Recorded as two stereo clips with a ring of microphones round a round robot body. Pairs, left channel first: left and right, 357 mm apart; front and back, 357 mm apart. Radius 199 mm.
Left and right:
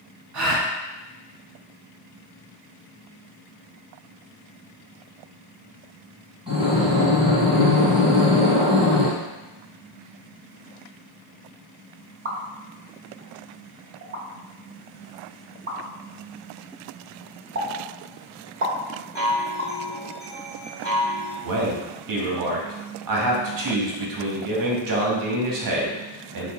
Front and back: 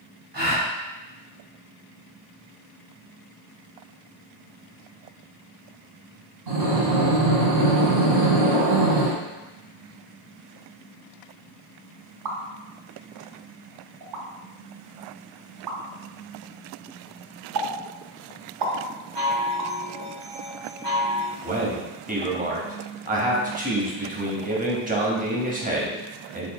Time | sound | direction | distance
0.3 | a gasp | 120° right | 1.5 m
6.5 | breathing | 165° right | 1.2 m
12.2 | a pop | 145° right | 0.8 m
19.1 | a chime | 170° right | 2 m
21.4 | a man speaking | 115° right | 1.1 m